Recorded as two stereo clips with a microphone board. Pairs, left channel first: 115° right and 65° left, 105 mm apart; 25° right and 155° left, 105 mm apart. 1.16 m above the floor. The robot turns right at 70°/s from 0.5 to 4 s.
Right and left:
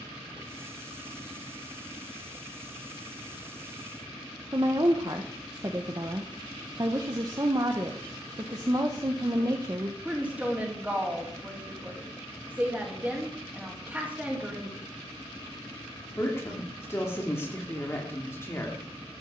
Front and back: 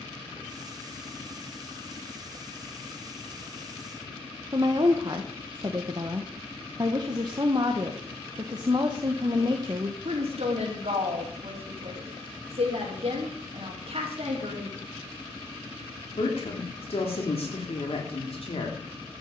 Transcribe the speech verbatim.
For my own part, said Isabella, my wishes are so moderate that the smallest thing from the nature would... Brimstone and gall, was reported. Say that again, and I'll cast anchor in. Bertram, still sitting stiffly erect in his chair,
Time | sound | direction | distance
4.5 | a woman speaking | 115° left | 1.1 m
10.1 | a woman speaking | 145° left | 3 m
16.2 | a woman speaking | 45° right | 2.5 m